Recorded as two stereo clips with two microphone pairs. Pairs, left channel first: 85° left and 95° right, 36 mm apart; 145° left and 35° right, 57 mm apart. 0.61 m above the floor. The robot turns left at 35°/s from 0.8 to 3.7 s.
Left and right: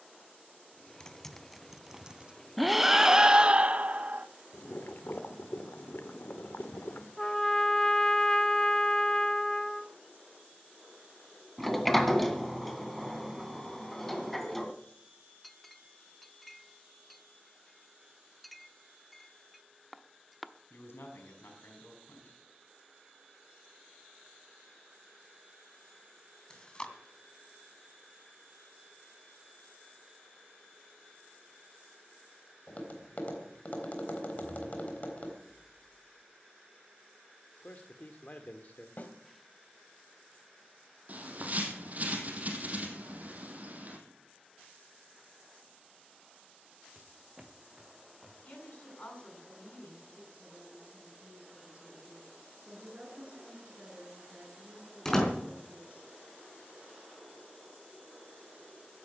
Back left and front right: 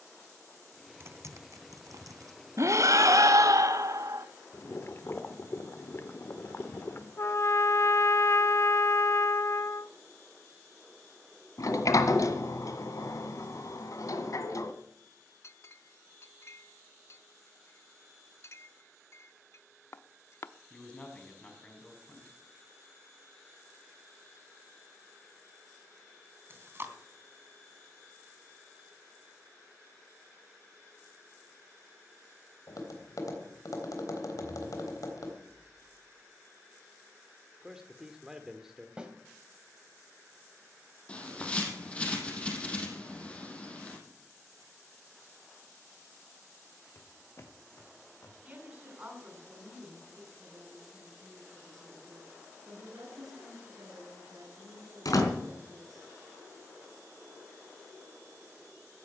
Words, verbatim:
He was nothing if not grandiloquent. Of course, the thief might have been Mister He understood also that the meaning of this revelation was used for his own good, so he rubbed his hands together and began eating the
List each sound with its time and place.
1.0 s typing on a keyboard: 10° left, 1.2 m; by 2.3 s 35° right, 1.2 m
2.6 s breathing: 10° right, 0.8 m; by 4.3 s 45° right, 0.8 m
4.5 s boiling: 105° left, 0.9 m
7.2 s a trumpet: 160° left, 0.5 m
11.6 s a sliding door: 170° left, 1.7 m
15.4 s a clink: 175° left, 0.8 m
20.7 s a man speaking: 80° left, 4.5 m
26.5 s chewing: 20° left, 2.5 m
32.7 s tapping: 135° left, 3.5 m
34.3 s an explosion: 170° right, 7.5 m
37.6 s a man speaking: 50° left, 1.2 m
39.0 s a snare drum: 40° left, 2 m
41.1 s a bird: 140° right, 4 m
47.0 s footsteps: 170° right, 3 m; by 48.3 s 175° right, 3.5 m
48.4 s a woman speaking: 35° left, 7 m
50.4 s a woman speaking: 40° right, 7.5 m
55.0 s a door slam: 165° left, 4.5 m